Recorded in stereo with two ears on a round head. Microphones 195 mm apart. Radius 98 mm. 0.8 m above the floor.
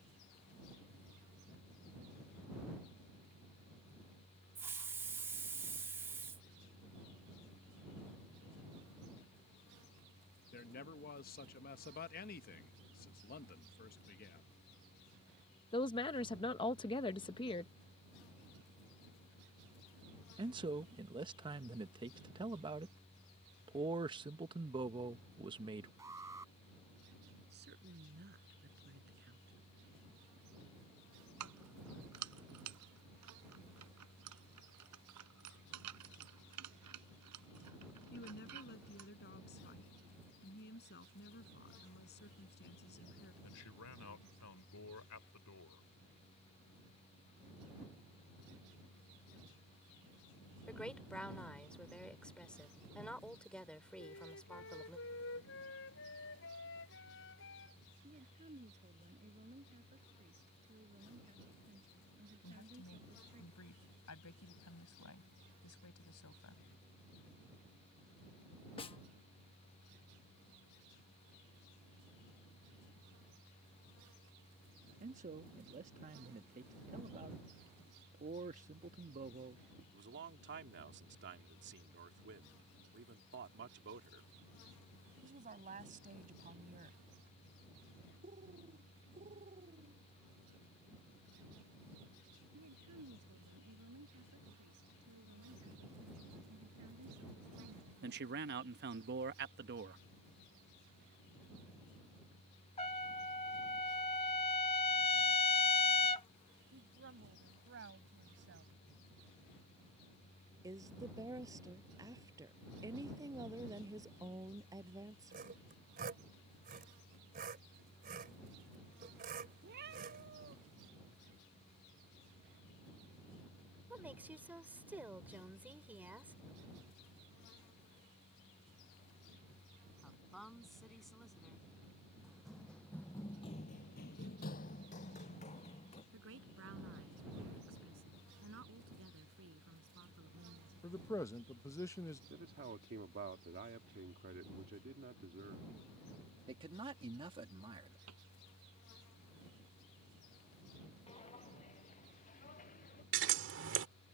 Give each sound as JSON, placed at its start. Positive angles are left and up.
{"t": 4.5, "sound": "a hiss", "side_deg": -10}
{"t": 10.5, "sound": "a man speaking", "side_deg": 40}
{"t": 15.7, "sound": "a woman speaking", "side_deg": 20}
{"t": 20.4, "sound": "a man speaking", "side_deg": -20}
{"t": 26.0, "sound": "an alarm", "side_deg": -15}
{"t": 27.5, "sound": "a woman speaking", "side_deg": -50}
{"t": 31.4, "sound": "keys jangling", "side_deg": -85}
{"t": 38.1, "sound": "a woman speaking", "side_deg": 50}
{"t": 43.4, "sound": "a man speaking", "side_deg": 80}
{"t": 50.7, "sound": "a woman speaking", "side_deg": 5}
{"t": 54.0, "sound": "a flute", "side_deg": 55}
{"t": 58.0, "sound": "a woman speaking", "side_deg": -30}
{"t": 62.4, "sound": "a woman speaking", "side_deg": 75}
{"t": 68.8, "sound": "a snare drum", "side_deg": 25}
{"t": 75.0, "sound": "a man speaking", "side_deg": -35}
{"t": 79.9, "sound": "a man speaking", "side_deg": -55}
{"t": 85.2, "sound": "a woman speaking", "side_deg": -35}
{"t": 88.2, "sound": "a bird", "side_deg": -30}
{"t": 92.5, "sound": "a woman speaking", "side_deg": -85}
{"t": 98.0, "sound": "a man speaking", "side_deg": -45}
{"t": 102.8, "sound": "a trumpet", "side_deg": 25}
{"t": 106.7, "sound": "a woman speaking", "side_deg": -55}
{"t": 110.6, "sound": "a woman speaking", "side_deg": -15}
{"t": 115.3, "sound": "sawing", "side_deg": -40}
{"t": 119.6, "sound": "a cat meowing", "side_deg": -50}
{"t": 123.9, "sound": "a woman speaking", "side_deg": -10}
{"t": 130.0, "sound": "a woman speaking", "side_deg": 0}
{"t": 132.2, "sound": "running footsteps", "side_deg": 0}
{"t": 136.1, "sound": "a woman speaking", "side_deg": -65}
{"t": 140.8, "sound": "a man speaking", "side_deg": 15}
{"t": 142.3, "sound": "a man speaking", "side_deg": -45}
{"t": 146.5, "sound": "a man speaking", "side_deg": -20}
{"t": 148.1, "sound": "a cupboard door", "side_deg": -70}
{"t": 151.1, "sound": "footsteps", "side_deg": 25}
{"t": 153.1, "sound": "scissors", "side_deg": -60}